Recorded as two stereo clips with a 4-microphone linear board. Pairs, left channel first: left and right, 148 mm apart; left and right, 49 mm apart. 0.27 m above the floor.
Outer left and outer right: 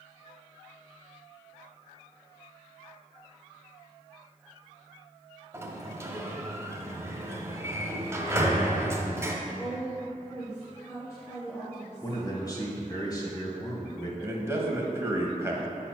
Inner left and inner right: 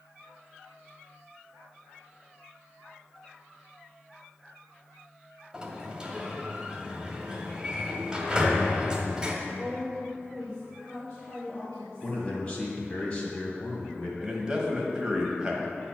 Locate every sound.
5.5 s a sliding door: 20° right (ahead or behind), 1.1 m
9.4 s a woman speaking: 20° left (ahead or behind), 2.5 m
12.0 s a man speaking: 30° left (ahead or behind), 1.9 m
14.2 s a man speaking: 20° right (ahead or behind), 1.4 m